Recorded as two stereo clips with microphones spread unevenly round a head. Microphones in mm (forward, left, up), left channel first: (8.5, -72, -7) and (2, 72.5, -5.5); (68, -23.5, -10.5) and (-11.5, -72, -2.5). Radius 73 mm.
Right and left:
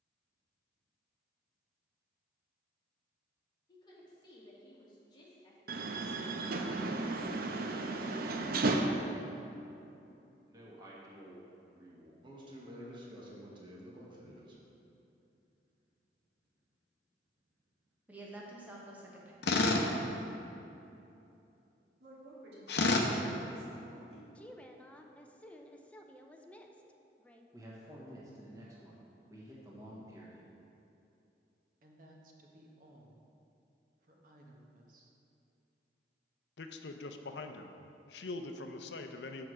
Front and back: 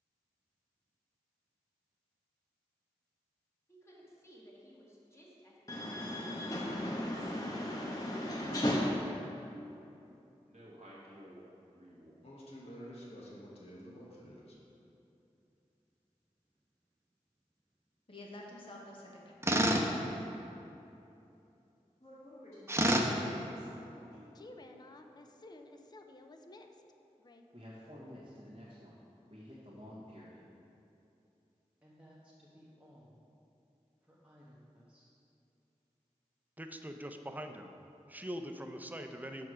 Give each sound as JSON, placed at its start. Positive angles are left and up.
{"t": 3.7, "sound": "a woman speaking", "azimuth_deg": -25, "distance_m": 1.9}
{"t": 5.7, "sound": "a door slam", "azimuth_deg": 95, "distance_m": 0.6}
{"t": 10.4, "sound": "a man speaking", "azimuth_deg": 160, "distance_m": 1.4}
{"t": 12.2, "sound": "a man speaking", "azimuth_deg": 35, "distance_m": 1.3}
{"t": 18.1, "sound": "a woman speaking", "azimuth_deg": 15, "distance_m": 1.2}
{"t": 19.4, "sound": "a drill", "azimuth_deg": -85, "distance_m": 0.7}
{"t": 22.0, "sound": "a woman speaking", "azimuth_deg": 80, "distance_m": 2.5}
{"t": 24.4, "sound": "a woman speaking", "azimuth_deg": -5, "distance_m": 0.6}
{"t": 27.5, "sound": "a man speaking", "azimuth_deg": 160, "distance_m": 1.4}
{"t": 31.8, "sound": "a woman speaking", "azimuth_deg": 130, "distance_m": 1.0}
{"t": 36.6, "sound": "a man speaking", "azimuth_deg": -75, "distance_m": 0.6}